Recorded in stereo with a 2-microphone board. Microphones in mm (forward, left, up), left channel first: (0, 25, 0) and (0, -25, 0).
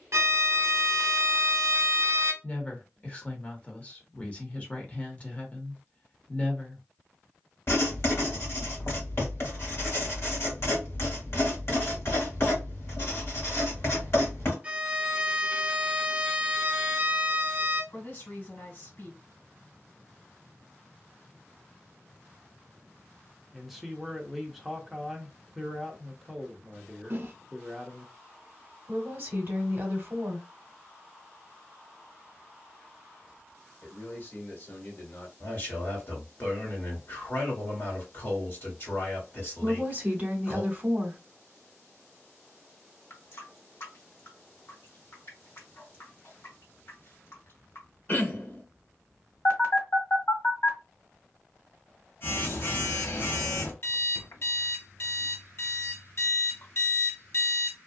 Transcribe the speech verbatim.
Never, exclaimed Athos, raising his right hand to heaven. Never. For this reason I speak. And see where it leaves Hawkeye? Clear out in the cold, my dear. Clear out in the... Where was he during the other four? It really seemed that Sonia did not... I shall have to burn an incredible amount of coals to dry up this lake. Where was he during the Col other four?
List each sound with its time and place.
0.1 s a violin: 65° right (ahead or behind), 0.7 m
2.4 s a woman speaking: 25° left (ahead or behind), 1.2 m
7.7 s writing: 55° left (ahead or behind), 1.8 m
14.6 s a violin: 30° right (ahead or behind), 0.6 m
17.9 s a woman speaking: 40° left (ahead or behind), 1.9 m
23.5 s a man speaking: centre (ahead or behind), 0.7 m
27.1 s a whoosh: 45° right (ahead or behind), 0.5 m
28.9 s a woman speaking: 40° right (ahead or behind), 1.1 m
33.8 s a man speaking: 40° left (ahead or behind), 1.6 m
35.4 s a man speaking: 50° left (ahead or behind), 2.0 m
39.6 s a woman speaking: 30° right (ahead or behind), 1.0 m
43.1 s a running tap: 55° left (ahead or behind), 1.8 m
48.1 s throat clearing: 40° left (ahead or behind), 0.9 m
49.5 s a phone buzzing: 55° left (ahead or behind), 1.6 m
53.8 s an alarm clock: 60° left (ahead or behind), 1.1 m